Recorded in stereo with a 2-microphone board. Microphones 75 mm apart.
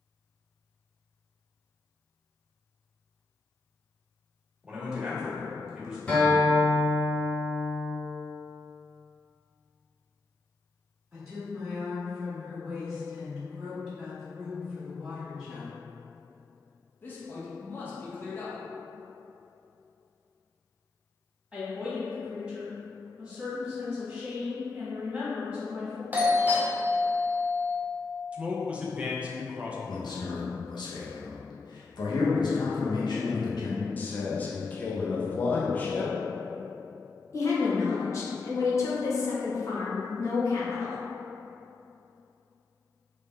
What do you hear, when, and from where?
4.6 s a man speaking: 10° right (ahead or behind), 1.5 m
6.1 s a guitar: 20° left (ahead or behind), 1.9 m
11.1 s a woman speaking: 10° right (ahead or behind), 1.2 m
17.0 s a man speaking: 25° left (ahead or behind), 1.1 m
21.5 s a woman speaking: 10° right (ahead or behind), 1.7 m
26.1 s a doorbell: 20° right (ahead or behind), 0.7 m
28.3 s a man speaking: 15° right (ahead or behind), 0.5 m
29.9 s a man speaking: 65° left (ahead or behind), 0.8 m
34.0 s a man speaking: 20° left (ahead or behind), 0.6 m
37.3 s a woman speaking: 45° left (ahead or behind), 0.9 m